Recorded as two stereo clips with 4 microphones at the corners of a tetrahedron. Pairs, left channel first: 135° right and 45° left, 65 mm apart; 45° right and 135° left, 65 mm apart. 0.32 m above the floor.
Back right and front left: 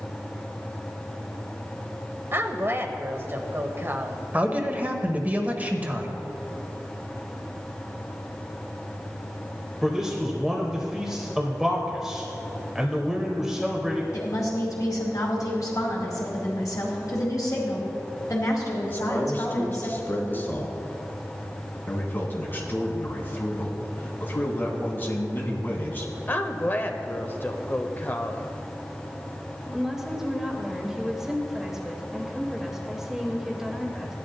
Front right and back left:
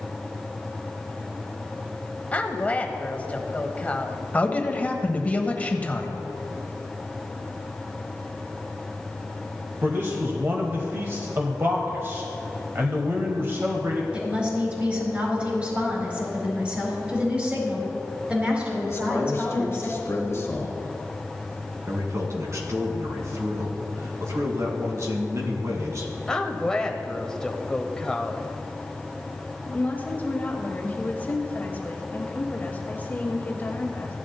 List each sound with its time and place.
2.3 s a woman speaking: 10° left, 1.1 m
4.3 s a man speaking: straight ahead, 1.3 m
9.8 s a man speaking: 120° left, 1.2 m
14.1 s a woman speaking: 155° right, 4.5 m
18.9 s a man speaking: 85° right, 3.5 m
21.9 s a man speaking: 170° left, 2.5 m
26.3 s a woman speaking: 110° right, 1.0 m
29.6 s a woman speaking: 30° right, 1.6 m